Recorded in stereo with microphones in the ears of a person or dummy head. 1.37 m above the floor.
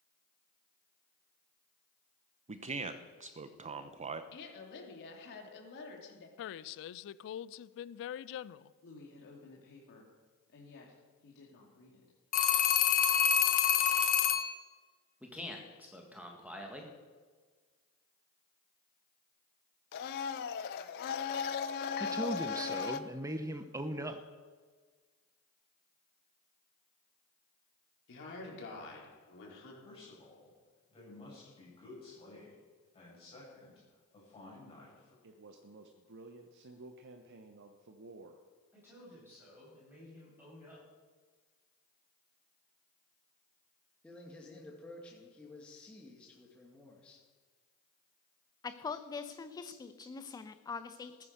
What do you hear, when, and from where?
2.5 s a man speaking: 35° right (ahead or behind), 0.8 m
4.3 s a woman speaking: 60° left (ahead or behind), 3 m
6.4 s a woman speaking: 65° left (ahead or behind), 0.5 m
8.8 s a woman speaking: 60° left (ahead or behind), 2.5 m
12.3 s a phone ringing: 45° left (ahead or behind), 0.8 m
15.2 s a man speaking: 5° right (ahead or behind), 2.0 m
19.9 s a blender: 55° left (ahead or behind), 0.9 m
22.0 s a man speaking: 20° right (ahead or behind), 0.7 m
28.1 s a man speaking: 65° left (ahead or behind), 4.5 m
29.8 s a man speaking: 30° left (ahead or behind), 8 m
35.2 s a man speaking: 65° right (ahead or behind), 1.0 m
38.7 s a man speaking: 10° right (ahead or behind), 8 m
44.0 s a man speaking: 5° left (ahead or behind), 2.5 m
48.6 s a woman speaking: 20° left (ahead or behind), 0.8 m